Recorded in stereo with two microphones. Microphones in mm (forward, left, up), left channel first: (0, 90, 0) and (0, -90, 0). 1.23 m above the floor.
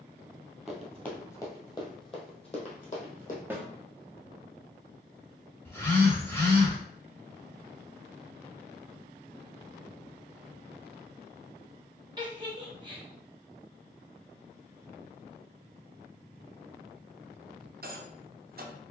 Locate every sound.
0.7 s running footsteps: centre (ahead or behind), 1.3 m; by 3.4 s 50° left (ahead or behind), 2.0 m
3.5 s a snare drum: 10° right (ahead or behind), 0.8 m
5.7 s a phone buzzing: 15° left (ahead or behind), 1.1 m
12.2 s a giggle: 25° right (ahead or behind), 1.1 m
17.8 s a rattle: 60° right (ahead or behind), 0.6 m